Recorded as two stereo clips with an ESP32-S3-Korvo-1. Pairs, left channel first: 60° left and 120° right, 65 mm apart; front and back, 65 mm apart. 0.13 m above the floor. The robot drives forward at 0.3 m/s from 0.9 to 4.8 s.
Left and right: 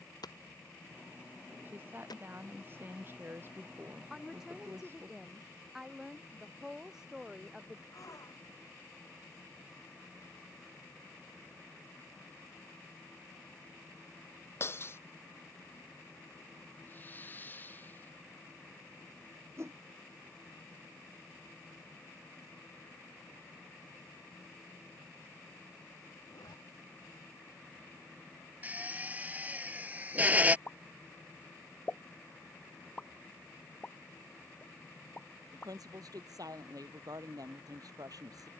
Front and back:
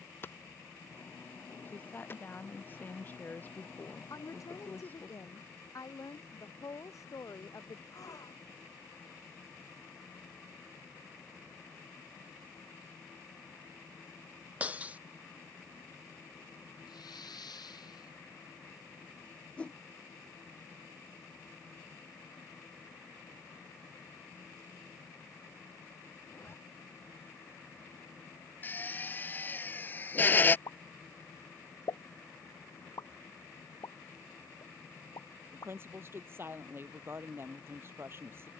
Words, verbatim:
They sat down in stone chairs before, On with the returning to the blissful inn, I learned the whole story of the The principal stood silently, regarding them with an expression of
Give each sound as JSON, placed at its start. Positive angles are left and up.
{"t": 0.2, "sound": "hammering", "azimuth_deg": 55}
{"t": 1.6, "sound": "a woman speaking", "azimuth_deg": -60}
{"t": 4.1, "sound": "a woman speaking", "azimuth_deg": -35}
{"t": 7.9, "sound": "a gasp", "azimuth_deg": 25}
{"t": 14.6, "sound": "breaking glass", "azimuth_deg": 110}
{"t": 16.9, "sound": "a hiss", "azimuth_deg": 0}
{"t": 19.6, "sound": "a whoosh", "azimuth_deg": -75}
{"t": 26.3, "sound": "a zipper", "azimuth_deg": 50}
{"t": 28.6, "sound": "a drill", "azimuth_deg": -55}
{"t": 30.7, "sound": "a pop", "azimuth_deg": -5}
{"t": 35.5, "sound": "a woman speaking", "azimuth_deg": -130}